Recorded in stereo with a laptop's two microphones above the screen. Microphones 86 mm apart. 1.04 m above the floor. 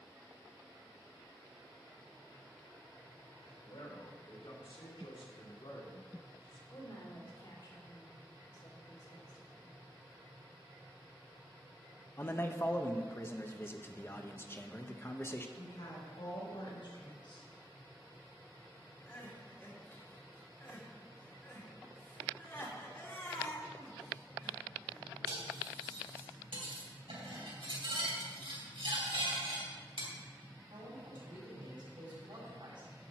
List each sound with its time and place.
3.4 s a man speaking: 75° left (ahead or behind), 3.5 m; by 6.6 s 70° left (ahead or behind), 1.9 m
6.7 s a woman speaking: 55° left (ahead or behind), 3 m
12.2 s a man speaking: 25° left (ahead or behind), 0.6 m
15.6 s a woman speaking: 75° left (ahead or behind), 4.5 m
19.1 s crying: 30° left (ahead or behind), 2.5 m
25.3 s cutlery clinking: 85° right, 3.5 m
30.7 s a man speaking: 75° right (ahead or behind), 5 m